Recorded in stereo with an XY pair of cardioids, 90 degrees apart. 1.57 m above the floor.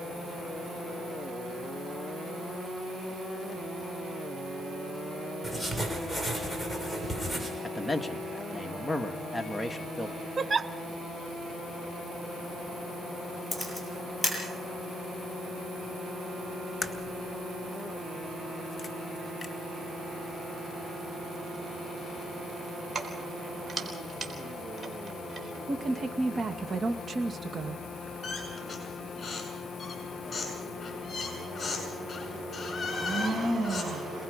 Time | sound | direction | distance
5.4 | writing | 10° right | 7 m
7.6 | a man speaking | 10° left | 1.9 m
10.4 | a giggle | 35° right | 0.9 m
13.5 | a camera shutter | 5° left | 8 m
16.8 | a crack | 20° left | 1.8 m
22.9 | keys jangling | 45° right | 4 m
25.7 | a woman speaking | 40° right | 2.5 m
28.2 | a squeak | 30° left | 7.5 m
32.8 | a blender | 35° right | 9.5 m